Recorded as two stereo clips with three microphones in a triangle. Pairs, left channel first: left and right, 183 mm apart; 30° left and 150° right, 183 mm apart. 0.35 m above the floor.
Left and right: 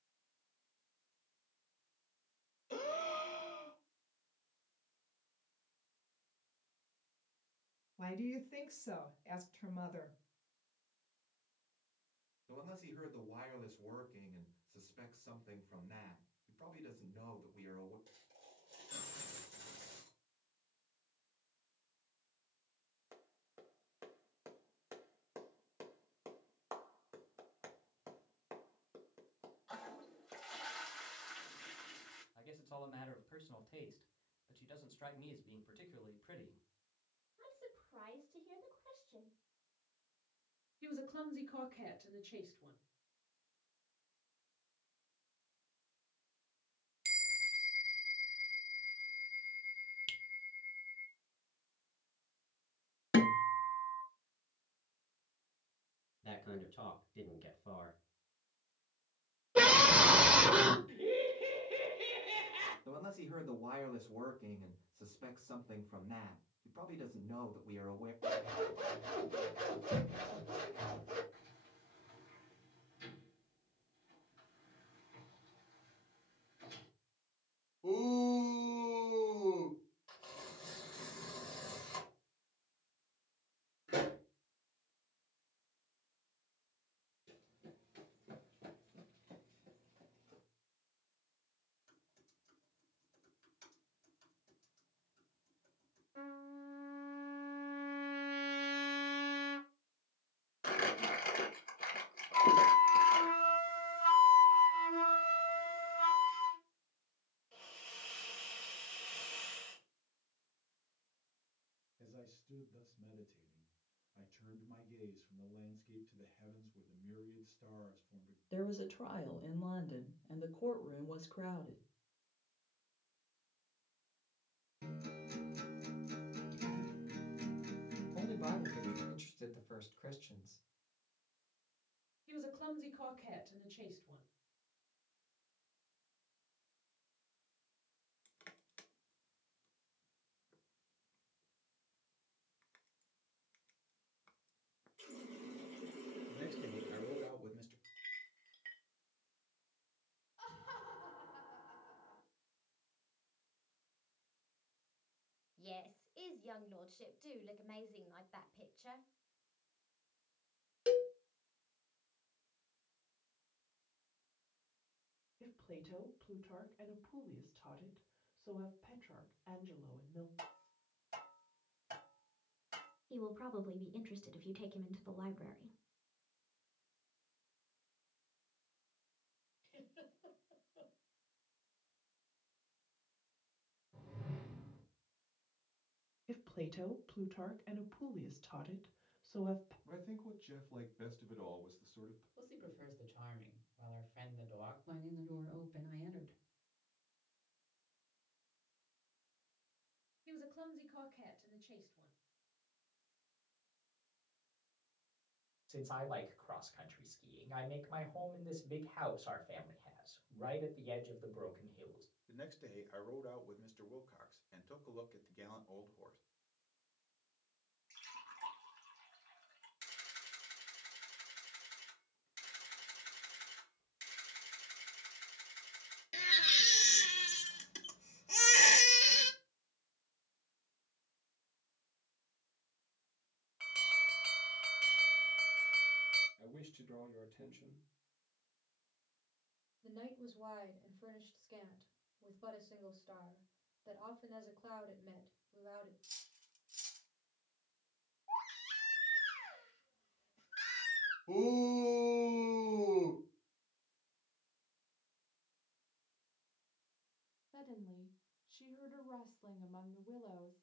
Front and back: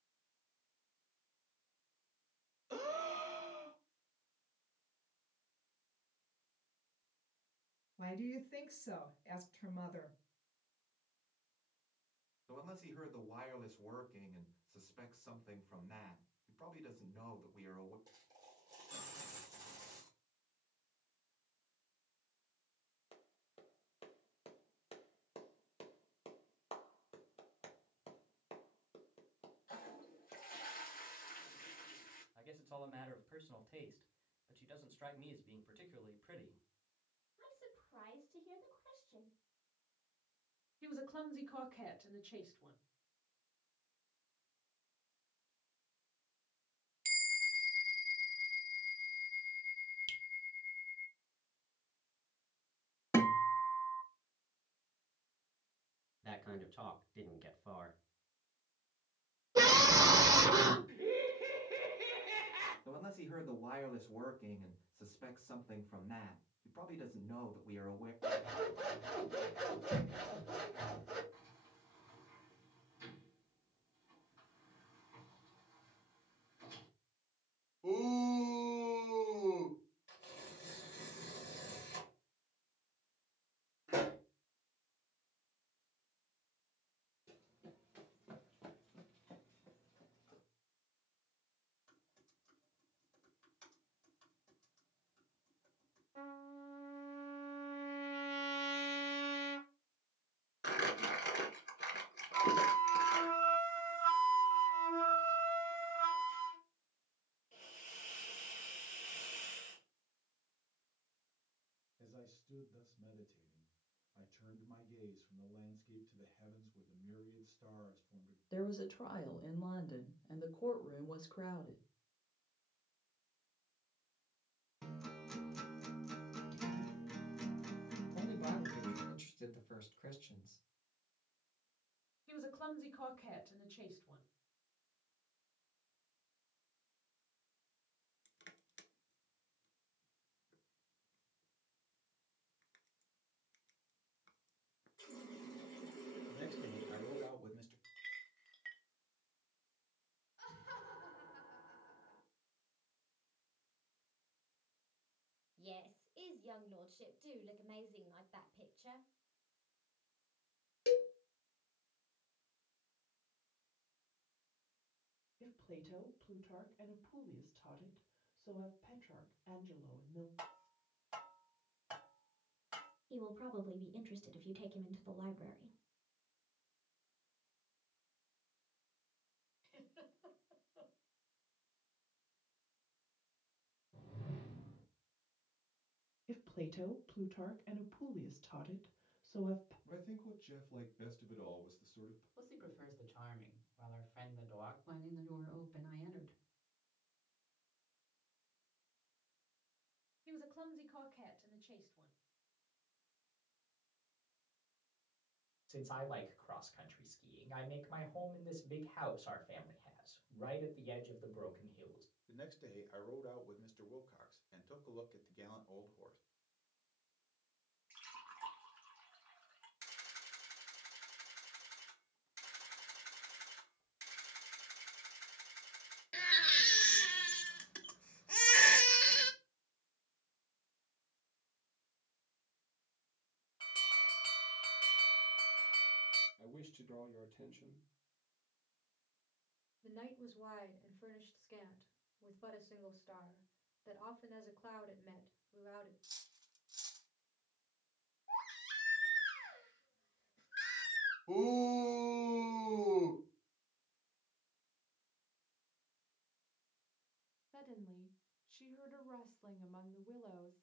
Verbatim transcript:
Why do you think so? Asked her mother. He was a clumsy coquette and a chaste one. So unless he heard the wireless working and suspects something from that, he probably doesn't know that we are aware. Ooh! As I stood thus meditating, I turned my gaze from the landscape to the heavens where the myriad stars formed a... There was a trial in London, and the courtroom was crowded. Holy Bible picture interested the first Christians. He was a clumsy coquette and a chaste one. The next day, I rode out with Mister Yes, his young lordship do look amazing like that picture. If Plato, Plutarch, and Apuleius taught it, so have Petrarch, Angelo, and Milton. He will probably be interested if you take him into the library. If Plato, Plutarch, and Apuleius taught it, so have... I think what Jeff liked best of it all was the sort of... Pussy prefers the charming, while our friend the dog... Finding the door open, I entered. He was a clumsy coquette and a chaste one. Since I like cross-country skiing, I make my home in this big house our family has, right at the edge of the Broken Hills. The next day, I rode out with Mister Wilcox and took a look at the gallant old horse. I wish to draw your attention. The night was wide and furnished scant, with but a single star, that often as a cloud it met, blew out its... Ooh! Suddenly, she heard a rustling among the willows.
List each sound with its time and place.
2.7 s a gasp: 140° left, 0.8 m
8.0 s a woman speaking: 45° left, 1.9 m
12.5 s a man speaking: 65° right, 3.5 m
18.1 s a dropped coin: 80° right, 2.5 m
23.1 s a clap: 20° right, 1.2 m
29.7 s a toilet flushing: straight ahead, 0.9 m
32.4 s a man speaking: 135° left, 1.4 m
37.4 s a woman speaking: 35° right, 2.5 m
40.8 s a woman speaking: 65° right, 3 m
47.0 s a bell: 115° right, 0.6 m
50.1 s a finger snap: 170° left, 0.6 m
53.1 s a guitar: 105° left, 0.7 m
56.2 s a man speaking: 120° left, 1.8 m
59.5 s a scream: 160° right, 1.1 m
60.9 s laughter: 95° right, 1.3 m
62.9 s a man speaking: 50° right, 2.5 m
68.2 s scissors: 60° right, 2.5 m
71.3 s a sliding door: 75° right, 3 m
77.8 s a shout: 125° left, 1.7 m
80.1 s tearing paper: 25° left, 2 m
83.9 s a pop: 75° right, 2.5 m
87.3 s running footsteps: 75° right, 3 m; by 90.4 s 35° right, 2 m
91.9 s typing on a keyboard: 55° right, 4 m
96.2 s a trumpet: 100° right, 1.3 m
100.6 s crumpling: 50° left, 1.2 m
102.3 s a flute: 105° left, 0.9 m
107.5 s a hiss: 10° left, 1.6 m
112.0 s a man speaking: 80° right, 2.5 m
118.5 s a woman speaking: 75° left, 1.0 m
124.8 s a guitar: 60° right, 1.0 m
128.2 s a man speaking: 50° left, 2.0 m
132.3 s a woman speaking: 50° right, 3.5 m
138.2 s crushing: 10° left, 0.6 m
145.0 s a running tap: 40° right, 1.4 m
146.3 s a man speaking: 100° right, 2 m
147.8 s a clink: 60° right, 0.9 m
150.4 s laughter: 35° left, 1.5 m
155.6 s a woman speaking: 175° left, 1.0 m
160.9 s a cowbell: 5° right, 0.6 m
165.4 s a woman speaking: 10° right, 2.5 m
170.4 s tapping: 65° right, 3.5 m
173.1 s a woman speaking: 170° right, 1.3 m
179.6 s a giggle: 125° left, 1.4 m
183.9 s a whoosh: 5° right, 1.8 m
186.3 s a woman speaking: straight ahead, 1.7 m
189.8 s a man speaking: 5° right, 2.5 m
192.4 s a man speaking: 55° right, 4 m
194.9 s a woman speaking: 55° right, 3.5 m
200.3 s a woman speaking: 70° right, 2.5 m
205.7 s a man speaking: 30° right, 2.5 m
212.3 s a man speaking: 45° left, 0.9 m
217.9 s a splash: 70° right, 1.8 m
219.8 s a camera shutter: 75° right, 3 m
226.1 s a baby crying: 105° left, 0.6 m
233.6 s an alarm: 5° right, 1.6 m
236.4 s a man speaking: 95° right, 3 m
239.8 s a woman speaking: 40° right, 1.5 m
246.0 s cutlery clinking: 90° right, 0.7 m
248.3 s a baby crying: 40° left, 1.1 m
251.3 s a shout: 115° left, 1.5 m
257.5 s a woman speaking: 105° left, 0.9 m